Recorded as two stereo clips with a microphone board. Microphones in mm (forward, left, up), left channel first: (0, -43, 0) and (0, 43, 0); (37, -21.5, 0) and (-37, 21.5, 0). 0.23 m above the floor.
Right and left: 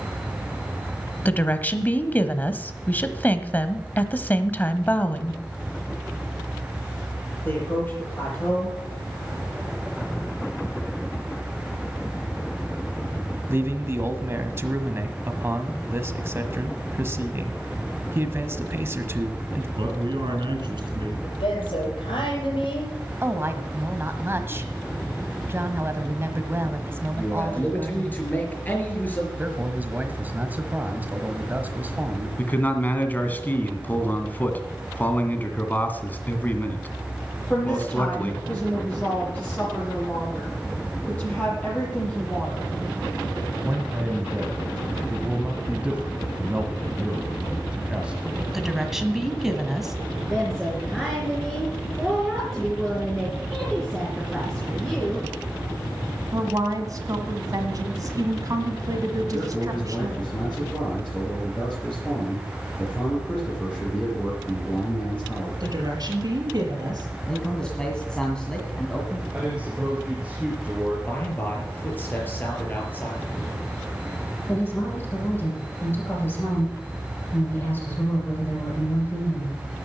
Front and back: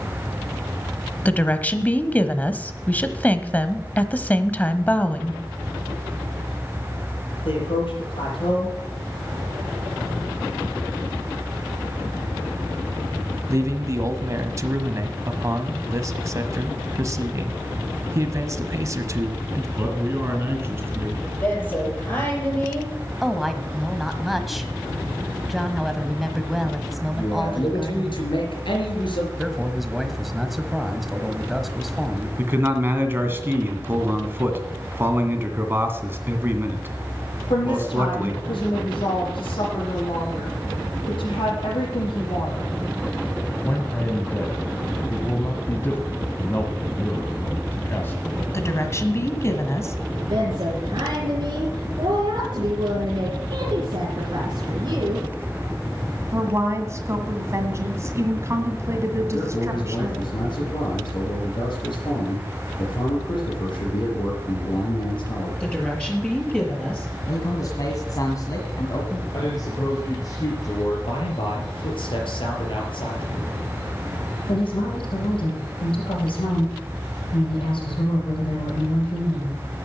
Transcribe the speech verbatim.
The direction being given us, we should thank them at the same time bowing. We approach the plateau, leaving the old mare to ruminate upon this eccentric proceeding. He advanced a pace or two. What were you anxious to do? Been so kind to me? Oh, I don't know, not much. John, however, remembered well at this moment all the gardens. To make any use of. Therefore, his wife was not surprised, although the dusk was falling. We could not manage our ski and pull on foot, falling into crevasses every minute. From Most this luckily, time, Kazuma resolved to suffer no longer, but to have everything he wanted. When I am dead, it will not be difficult to melt the earth. The direction being given us. Then so kind to me, you're not to be willing to make any sacrifice for you. Her wide scope of vengeance even contemplated the destruction. Was not surprised, although the dusk was falling, that Father Christopher should be at work in the blind man's house. The direction being given us. Lincoln was faced soundly and open. I didn't suppose we'd stoop toward. By and by, footsteps sounded outside. But his heart relented and took off his helmet, and he asked the door whether there were any one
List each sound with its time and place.
1.2 s a woman speaking: 65° right, 0.9 m
7.5 s a man speaking: 25° right, 7 m
13.5 s a man speaking: 130° left, 1.2 m
19.8 s a man speaking: 90° left, 3.5 m
21.2 s a woman speaking: 100° right, 7 m
23.2 s a woman speaking: 60° left, 1.4 m
27.2 s a man speaking: 20° right, 4.5 m
29.4 s a man speaking: 65° left, 1.4 m
32.4 s a man speaking: 155° right, 1.9 m
37.5 s a woman speaking: 15° right, 6.5 m
43.6 s a man speaking: 20° left, 1.2 m
48.5 s a woman speaking: 5° left, 2.0 m
50.1 s a woman speaking: 175° left, 4 m
56.3 s a woman speaking: 110° left, 1.9 m
59.3 s a man speaking: 15° right, 6 m
65.6 s a woman speaking: 45° left, 5 m
67.3 s a man speaking: 15° right, 1.9 m
69.3 s a man speaking: 15° left, 4 m
71.1 s a man speaking: 25° right, 5 m
74.5 s a woman speaking: 20° right, 8 m